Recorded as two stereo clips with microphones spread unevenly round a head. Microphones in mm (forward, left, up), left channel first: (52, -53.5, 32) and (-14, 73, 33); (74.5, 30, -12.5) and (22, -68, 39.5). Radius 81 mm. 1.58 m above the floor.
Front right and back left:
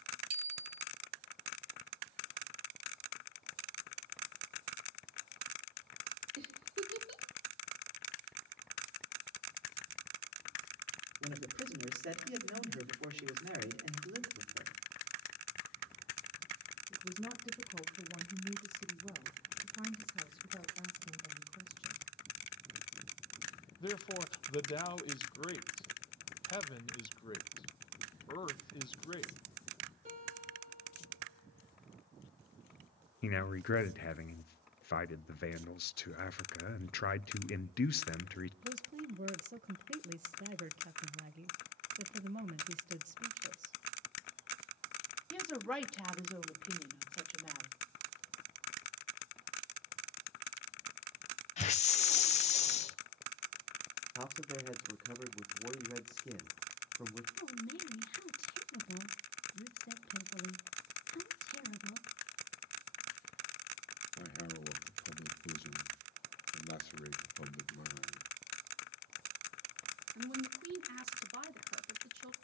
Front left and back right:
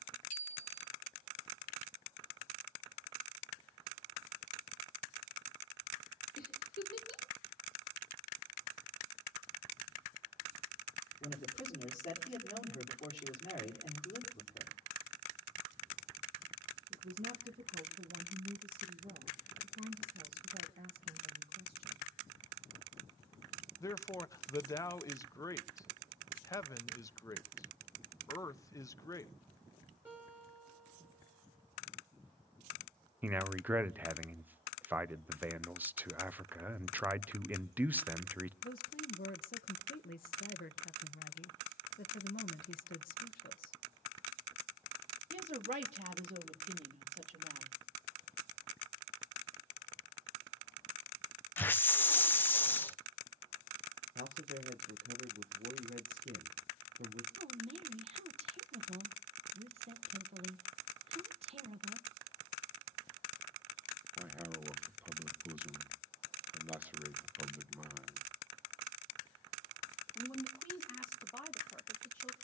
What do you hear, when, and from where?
0.3 s a bicycle bell: 105° left, 4 m
6.4 s a giggle: 105° left, 2.5 m
11.2 s a man speaking: 120° left, 5 m
16.9 s a woman speaking: 155° right, 2.5 m
23.8 s a man speaking: straight ahead, 1.0 m
30.1 s a guitar: 165° left, 7.5 m
33.2 s a man speaking: 45° right, 0.9 m
38.6 s a woman speaking: 85° left, 1.1 m
45.3 s a woman speaking: 145° right, 2 m
51.6 s a hiss: 20° right, 0.8 m
54.1 s a man speaking: 150° right, 1.6 m
57.4 s a woman speaking: 95° right, 1.5 m
64.2 s a man speaking: 45° right, 1.6 m
70.2 s a woman speaking: 145° left, 1.9 m